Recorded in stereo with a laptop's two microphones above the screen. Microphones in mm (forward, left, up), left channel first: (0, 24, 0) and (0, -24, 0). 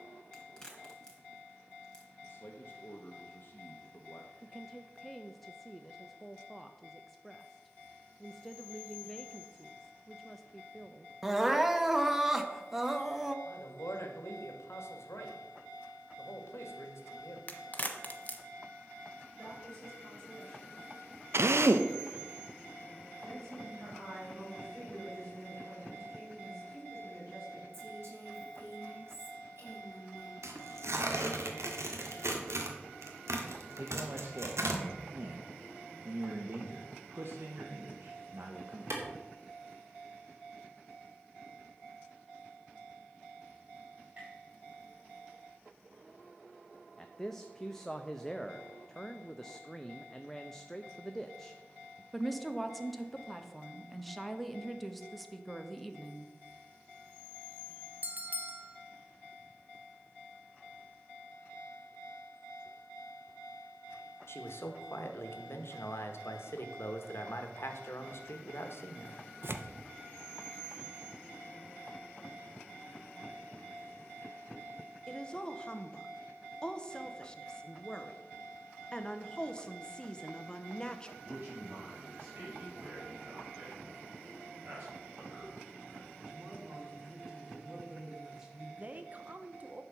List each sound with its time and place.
0.3 s a crack: 10° left (ahead or behind), 4 m
2.2 s a man speaking: 50° left (ahead or behind), 0.8 m
4.4 s a woman speaking: 5° left (ahead or behind), 0.5 m
11.2 s crying: 5° right (ahead or behind), 0.6 m
13.4 s a man speaking: 65° left (ahead or behind), 1.7 m
17.5 s a crack: 35° left (ahead or behind), 1.2 m
19.3 s a woman speaking: 55° right (ahead or behind), 5.5 m
21.3 s a drill: 65° right (ahead or behind), 0.6 m
23.2 s a woman speaking: 60° right (ahead or behind), 5.5 m
27.7 s a woman speaking: 65° right (ahead or behind), 3.5 m
30.4 s tearing paper: 75° right (ahead or behind), 1.4 m
33.8 s a man speaking: 60° right (ahead or behind), 1.0 m
38.9 s a clap: 75° right (ahead or behind), 2.5 m
44.2 s tapping: 30° right (ahead or behind), 5.5 m
47.0 s a man speaking: 10° left (ahead or behind), 0.6 m
52.1 s a woman speaking: centre (ahead or behind), 1.2 m
58.0 s a bell: 40° right (ahead or behind), 0.8 m
64.3 s a man speaking: 65° left (ahead or behind), 1.1 m
69.4 s tearing paper: 55° right (ahead or behind), 0.7 m
75.1 s a woman speaking: 20° left (ahead or behind), 0.7 m
81.2 s a man speaking: 40° right (ahead or behind), 5.5 m
86.3 s a man speaking: 5° right (ahead or behind), 3 m
88.8 s a woman speaking: 35° right (ahead or behind), 0.8 m